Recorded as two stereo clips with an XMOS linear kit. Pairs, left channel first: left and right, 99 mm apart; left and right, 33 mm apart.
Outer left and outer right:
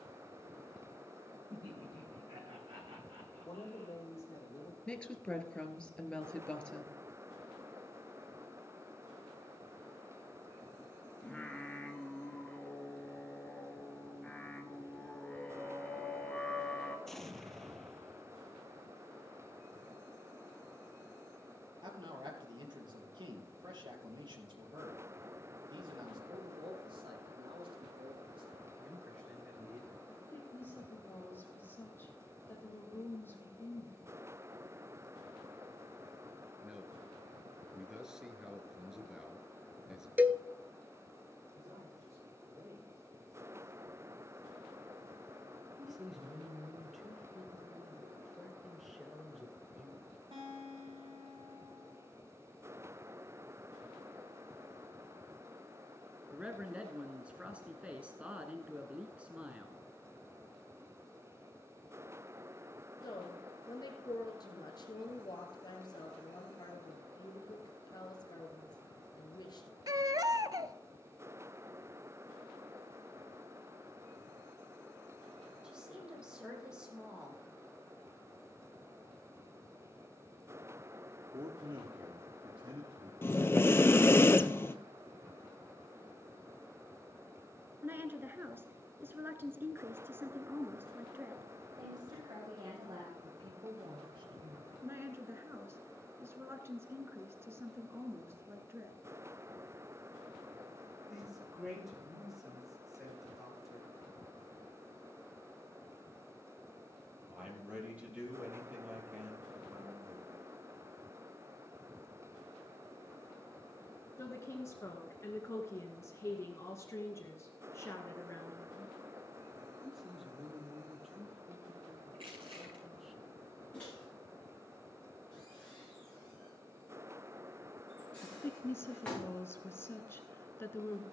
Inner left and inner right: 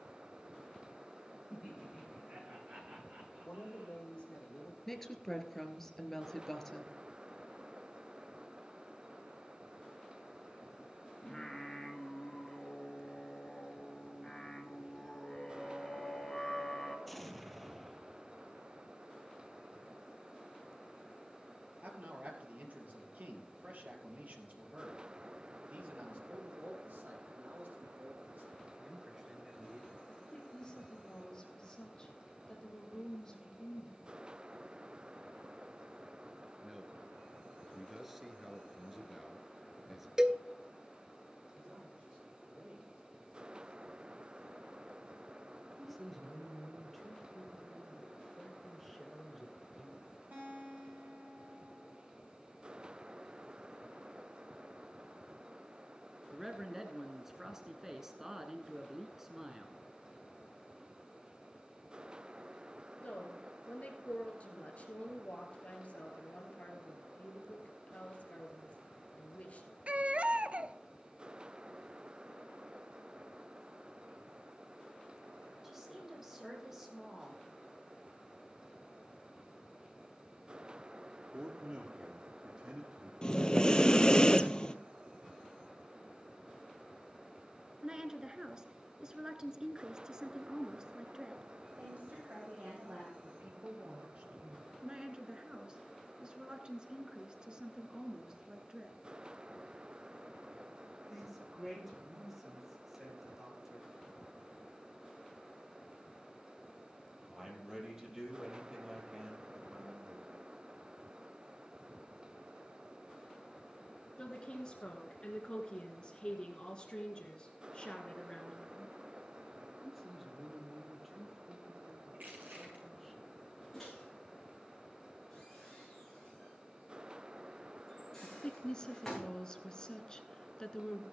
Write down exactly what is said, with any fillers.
Mix with breadcrumbs and melted butter. Half an hour after the entrance of the king, fresh acclamations were heard. These announced both the wolf and sight, and now was to be told that the empress didn't have need. The peace of the walls was such that there were rooms within. No, we thus see how it comes about as he sees men in the room too frequently with reflecting shadows of beauty. The Reverend Edwin's frosty face thawed into a bleak smile. So, when they quarreled too much, he only walked by himself in one part of the beautiful palace gardens and wished. It just seemed absurdly small. Lord Pinocchio pretended to be. When I entered the house, this reluctance increased to something almost like dread. And Mister Crow began to laugh as people watched. When I entered the house, this reluctance increased to something almost like dread. It's a great nuisance, said the doctor. I'm ready to do anything I can for the common good. So the king spoke, and the Colchians, hating all strangers, shouted around him. He sees men in the room too frequently with reflecting shadows. The thickness of the walls was such that there were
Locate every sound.
1.5 s laughter: 45° right (ahead or behind), 6 m; by 4.0 s 60° right (ahead or behind), 7 m
3.4 s a woman speaking: 30° left (ahead or behind), 7 m
4.9 s a woman speaking: 10° left (ahead or behind), 1.6 m
11.2 s singing: 10° left (ahead or behind), 1.8 m
17.1 s an explosion: centre (ahead or behind), 0.8 m
21.8 s a man speaking: 55° right (ahead or behind), 3.5 m
26.3 s a man speaking: 60° right (ahead or behind), 5.5 m
28.8 s a man speaking: 25° right (ahead or behind), 1.7 m
30.1 s a woman speaking: 20° left (ahead or behind), 4 m
36.6 s a man speaking: 10° right (ahead or behind), 1.4 m
40.2 s a cowbell: 20° right (ahead or behind), 0.6 m
41.5 s a man speaking: 40° right (ahead or behind), 8.5 m
45.8 s a man speaking: 10° right (ahead or behind), 2.5 m
50.3 s a guitar: 65° right (ahead or behind), 6.5 m
56.3 s a man speaking: 15° right (ahead or behind), 1.2 m
63.0 s a woman speaking: 45° left (ahead or behind), 1.9 m
69.9 s a baby crying: 40° right (ahead or behind), 0.6 m
75.6 s a woman speaking: 10° right (ahead or behind), 5 m
81.3 s a man speaking: 40° right (ahead or behind), 3 m
83.2 s breathing: 25° left (ahead or behind), 0.7 m
87.8 s a woman speaking: 25° right (ahead or behind), 1.3 m
91.8 s a woman speaking: 45° right (ahead or behind), 4.5 m
93.2 s a woman speaking: 55° right (ahead or behind), 2.5 m
94.8 s a woman speaking: 25° right (ahead or behind), 1.5 m
101.1 s a man speaking: 5° right (ahead or behind), 7.5 m
107.3 s a man speaking: 15° right (ahead or behind), 4.5 m
114.2 s a woman speaking: 30° left (ahead or behind), 1.8 m
119.8 s a man speaking: 5° right (ahead or behind), 3 m
122.1 s crushing: 60° right (ahead or behind), 8.5 m
123.7 s a microwave: 10° left (ahead or behind), 6.5 m
128.2 s a woman speaking: 25° left (ahead or behind), 1.1 m